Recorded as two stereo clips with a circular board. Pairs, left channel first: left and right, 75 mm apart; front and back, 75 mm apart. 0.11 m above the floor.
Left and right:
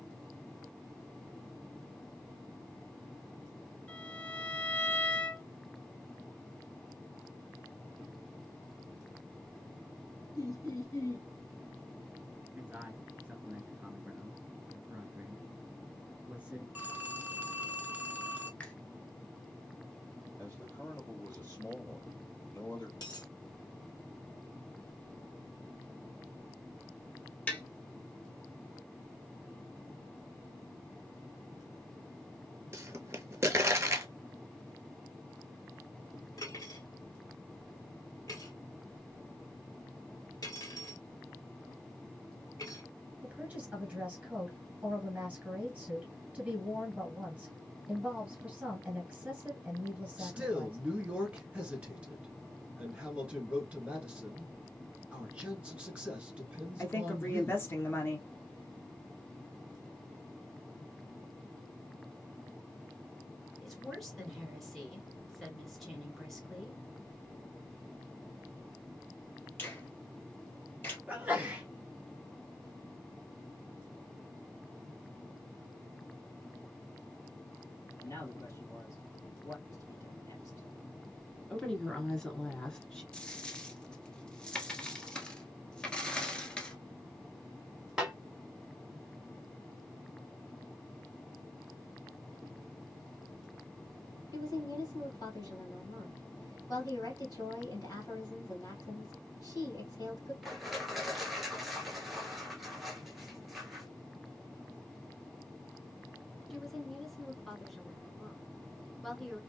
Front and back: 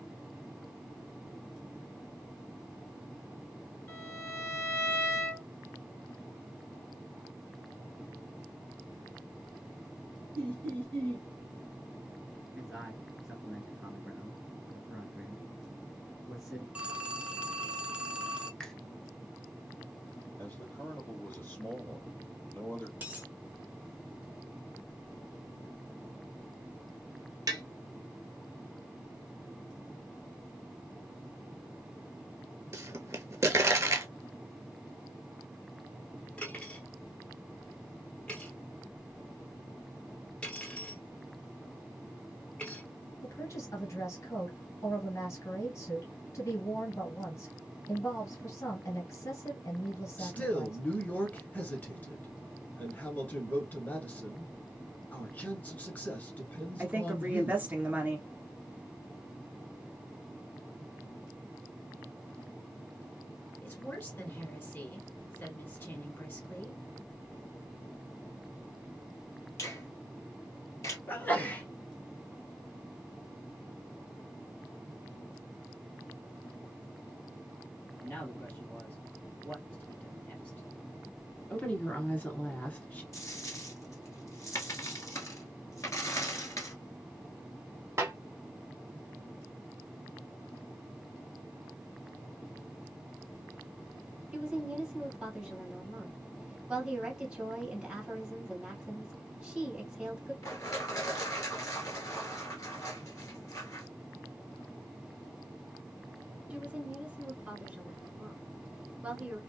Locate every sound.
3.9 s a violin: 35° left, 0.5 m
10.3 s laughter: 65° left, 2 m
12.6 s a man speaking: 105° right, 1.8 m
16.8 s a phone ringing: 125° right, 0.7 m
18.6 s a finger snap: 55° left, 1.0 m
20.4 s a man speaking: 40° left, 2 m
23.0 s a dropped coin: 115° left, 1.4 m
27.5 s tapping: 155° left, 0.9 m
32.7 s a pop: 140° right, 0.6 m
36.4 s cutlery clinking: 70° left, 1.6 m
43.2 s a woman speaking: 25° right, 1.6 m
50.2 s a man speaking: 35° right, 1.4 m
56.8 s a woman speaking: 130° left, 1.5 m
63.6 s a woman speaking: straight ahead, 1.8 m
69.6 s a finger snap: 35° left, 1.5 m
71.1 s a sneeze: 40° right, 1.4 m
78.0 s a man speaking: 60° left, 2 m
81.5 s a woman speaking: 20° left, 1.3 m
83.1 s a dropped coin: 15° left, 0.9 m
88.0 s a snare drum: 165° right, 1.2 m
94.3 s a woman speaking: 105° left, 1.9 m
100.4 s crushing: 5° right, 1.2 m
106.5 s a woman speaking: 170° left, 1.1 m